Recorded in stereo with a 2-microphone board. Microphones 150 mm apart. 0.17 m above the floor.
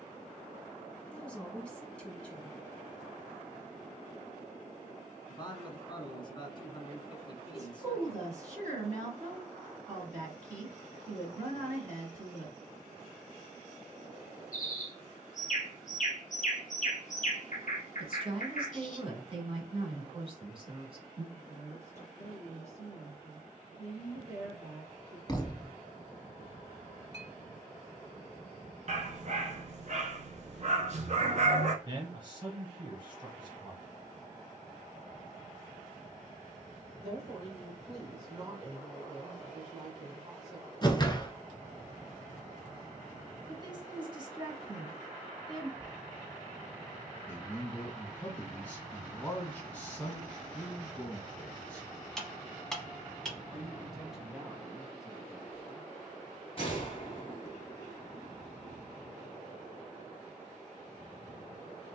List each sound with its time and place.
1.1 s a woman speaking: 5° left (ahead or behind), 1.1 m
5.3 s a man speaking: 30° left (ahead or behind), 1.4 m
7.5 s a woman speaking: 25° right (ahead or behind), 1.5 m
14.5 s a bird: 60° left (ahead or behind), 1.0 m
18.0 s a woman speaking: 40° right (ahead or behind), 1.3 m
21.3 s a woman speaking: 25° right (ahead or behind), 1.6 m
25.3 s a thud: 30° left (ahead or behind), 0.6 m
27.1 s a clink: 40° left (ahead or behind), 1.4 m
28.9 s a dog barking: 55° right (ahead or behind), 0.7 m
31.9 s a man speaking: 30° right (ahead or behind), 1.5 m
37.0 s a woman speaking: 30° right (ahead or behind), 1.3 m
40.8 s a whoosh: 30° left (ahead or behind), 0.8 m
43.5 s a woman speaking: 30° right (ahead or behind), 1.8 m
45.8 s whispering: 15° left (ahead or behind), 1.2 m
47.3 s a man speaking: 10° left (ahead or behind), 1.6 m
52.2 s cutlery clinking: 5° left (ahead or behind), 0.8 m
53.5 s a man speaking: 5° right (ahead or behind), 1.0 m
56.6 s a gunshot: 40° left (ahead or behind), 1.6 m